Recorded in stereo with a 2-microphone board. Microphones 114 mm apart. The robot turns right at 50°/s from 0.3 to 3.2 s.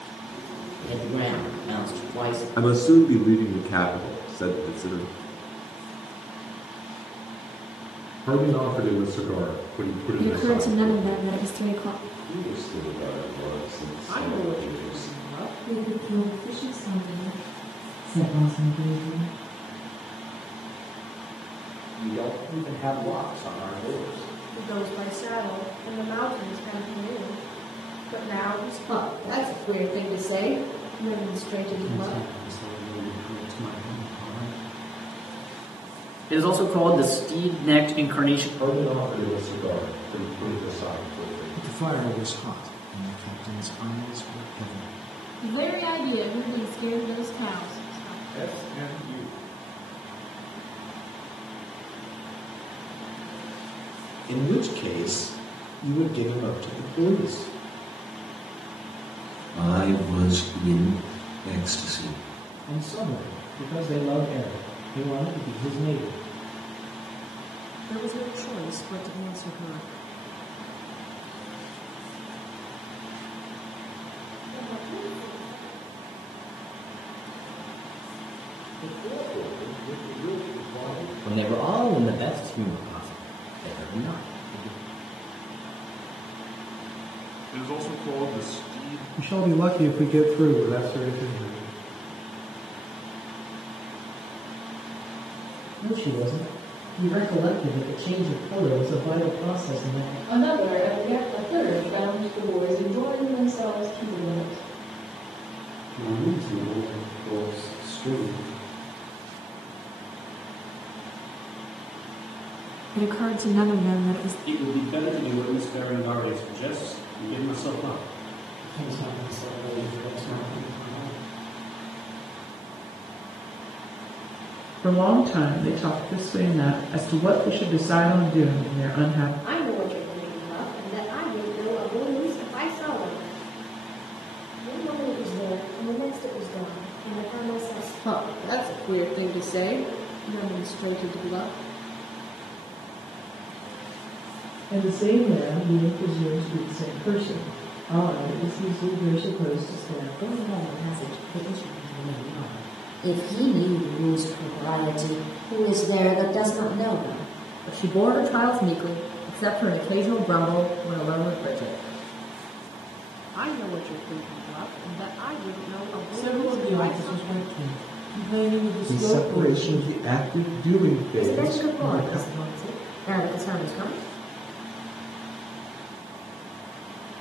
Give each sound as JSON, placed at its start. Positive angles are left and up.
{"t": 0.8, "sound": "a man speaking", "azimuth_deg": -105, "distance_m": 3.5}
{"t": 2.6, "sound": "a man speaking", "azimuth_deg": 90, "distance_m": 1.3}
{"t": 8.3, "sound": "a man speaking", "side_deg": -20, "distance_m": 1.8}
{"t": 10.2, "sound": "a woman speaking", "side_deg": -45, "distance_m": 1.7}
{"t": 12.0, "sound": "a man speaking", "side_deg": -55, "distance_m": 5.0}
{"t": 14.1, "sound": "a woman speaking", "side_deg": -40, "distance_m": 1.7}
{"t": 15.7, "sound": "a woman speaking", "side_deg": -35, "distance_m": 2.5}
{"t": 22.0, "sound": "a man speaking", "side_deg": -15, "distance_m": 3.5}
{"t": 24.6, "sound": "a woman speaking", "side_deg": 25, "distance_m": 2.5}
{"t": 28.9, "sound": "a woman speaking", "side_deg": -40, "distance_m": 3.0}
{"t": 31.7, "sound": "a woman speaking", "side_deg": -25, "distance_m": 1.8}
{"t": 36.3, "sound": "a man speaking", "side_deg": -15, "distance_m": 1.3}
{"t": 38.6, "sound": "a man speaking", "side_deg": -75, "distance_m": 5.0}
{"t": 41.6, "sound": "a man speaking", "side_deg": -45, "distance_m": 1.5}
{"t": 45.4, "sound": "a woman speaking", "side_deg": 35, "distance_m": 1.4}
{"t": 48.3, "sound": "a man speaking", "side_deg": -15, "distance_m": 4.0}
{"t": 54.3, "sound": "a man speaking", "side_deg": 60, "distance_m": 2.5}
{"t": 59.5, "sound": "a man speaking", "side_deg": -30, "distance_m": 1.9}
{"t": 62.7, "sound": "a man speaking", "side_deg": -5, "distance_m": 2.0}
{"t": 67.9, "sound": "a woman speaking", "side_deg": 25, "distance_m": 1.2}
{"t": 74.5, "sound": "a woman speaking", "side_deg": -70, "distance_m": 5.0}
{"t": 78.8, "sound": "a man speaking", "side_deg": 60, "distance_m": 3.0}
{"t": 81.2, "sound": "a man speaking", "side_deg": -45, "distance_m": 1.5}
{"t": 87.5, "sound": "a man speaking", "side_deg": -5, "distance_m": 1.2}
{"t": 89.2, "sound": "a man speaking", "side_deg": -20, "distance_m": 1.1}
{"t": 95.8, "sound": "a man speaking", "side_deg": -45, "distance_m": 2.5}
{"t": 100.3, "sound": "a woman speaking", "side_deg": -70, "distance_m": 5.5}
{"t": 106.0, "sound": "a man speaking", "side_deg": -65, "distance_m": 3.5}
{"t": 113.0, "sound": "a woman speaking", "side_deg": -20, "distance_m": 1.0}
{"t": 114.5, "sound": "a man speaking", "side_deg": 55, "distance_m": 3.5}
{"t": 118.6, "sound": "a woman speaking", "side_deg": -70, "distance_m": 5.0}
{"t": 124.8, "sound": "a woman speaking", "side_deg": -15, "distance_m": 1.4}
{"t": 129.4, "sound": "a woman speaking", "side_deg": 10, "distance_m": 4.0}
{"t": 134.6, "sound": "a woman speaking", "side_deg": 35, "distance_m": 5.0}
{"t": 138.1, "sound": "a woman speaking", "side_deg": 35, "distance_m": 1.9}
{"t": 144.7, "sound": "a woman speaking", "side_deg": -5, "distance_m": 4.5}
{"t": 150.2, "sound": "a man speaking", "side_deg": 40, "distance_m": 2.5}
{"t": 153.0, "sound": "a woman speaking", "side_deg": 35, "distance_m": 2.5}
{"t": 157.7, "sound": "a woman speaking", "side_deg": 35, "distance_m": 1.4}
{"t": 163.3, "sound": "a woman speaking", "side_deg": -30, "distance_m": 1.1}
{"t": 166.1, "sound": "a woman speaking", "side_deg": -45, "distance_m": 3.0}
{"t": 168.9, "sound": "a man speaking", "side_deg": -35, "distance_m": 2.0}
{"t": 171.2, "sound": "a woman speaking", "side_deg": 25, "distance_m": 1.9}